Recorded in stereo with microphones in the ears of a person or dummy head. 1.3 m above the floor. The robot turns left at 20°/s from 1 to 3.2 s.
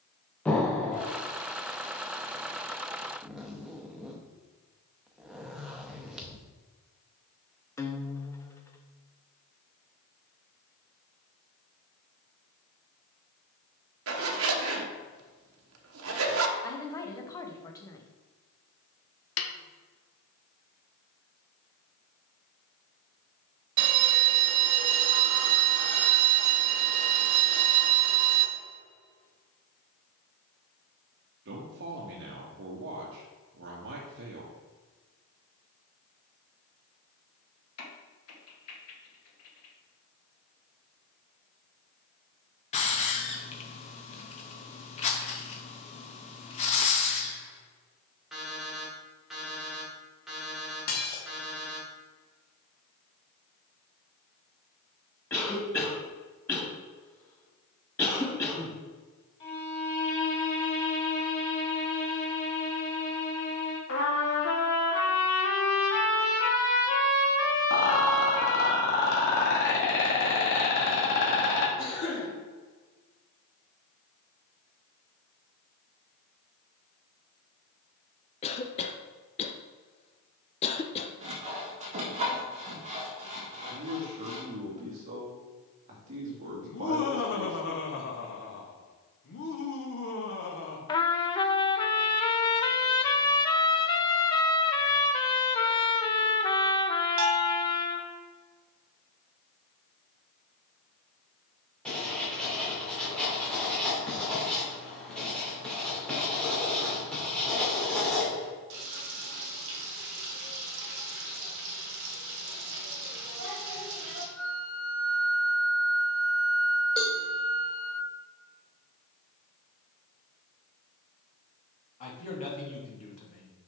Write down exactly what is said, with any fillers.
I've invited a party for tonight. Don't follow me now, or watch, or I might fail. Can you assure me you will be so? At these words, Milo's face. I fear nothing you can do to me.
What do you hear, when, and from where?
0.5 s an explosion: 10° left (ahead or behind), 1.0 m
3.2 s a zipper: 5° right (ahead or behind), 0.7 m
7.8 s a guitar: 15° left (ahead or behind), 0.6 m
14.1 s a zipper: 65° right (ahead or behind), 0.8 m
16.6 s a woman speaking: 20° left (ahead or behind), 1.1 m
19.4 s a snare drum: 65° left (ahead or behind), 1.0 m
23.8 s a bell: 60° right (ahead or behind), 0.6 m
31.4 s a man speaking: 55° right (ahead or behind), 0.8 m
37.8 s a crack: 75° left (ahead or behind), 1.8 m
42.7 s a hiss: 40° left (ahead or behind), 0.9 m
48.3 s an alarm clock: centre (ahead or behind), 2.5 m
50.9 s dishes clattering: 50° left (ahead or behind), 1.1 m
55.3 s a cough: 20° left (ahead or behind), 2.0 m
59.4 s a violin: 30° left (ahead or behind), 2.5 m
63.9 s a trumpet: 75° left (ahead or behind), 2.5 m
67.7 s a rattle: 60° left (ahead or behind), 1.8 m
71.8 s a cough: 65° left (ahead or behind), 3 m
78.4 s a cough: 30° left (ahead or behind), 0.6 m
81.2 s sawing: 35° right (ahead or behind), 1.5 m
83.7 s a man speaking: 35° right (ahead or behind), 2 m
86.6 s laughter: 65° left (ahead or behind), 1.4 m
90.9 s a trumpet: 25° left (ahead or behind), 0.5 m
97.2 s a bell: 80° right, 1.1 m
101.8 s writing: 5° left (ahead or behind), 2 m
108.7 s frying: 65° right (ahead or behind), 1.9 m
114.4 s a flute: 10° left (ahead or behind), 1.3 m
117.0 s a cowbell: 5° left (ahead or behind), 1.4 m
122.0 s a man speaking: 40° left (ahead or behind), 1.6 m